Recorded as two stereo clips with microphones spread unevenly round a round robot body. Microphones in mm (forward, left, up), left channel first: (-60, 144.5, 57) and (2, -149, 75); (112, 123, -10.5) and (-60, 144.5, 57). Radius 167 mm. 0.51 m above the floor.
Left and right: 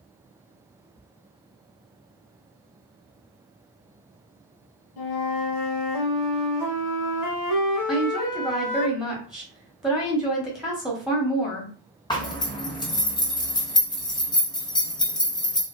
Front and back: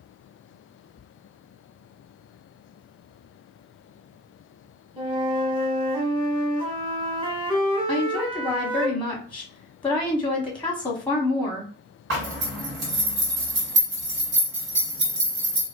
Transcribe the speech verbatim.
I enjoyed the ride very much, but I enjoyed the castle far more.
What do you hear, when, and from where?
5.0 s a flute: 120° left, 0.8 m
7.9 s a woman speaking: 15° left, 0.9 m
12.1 s a zipper: straight behind, 0.8 m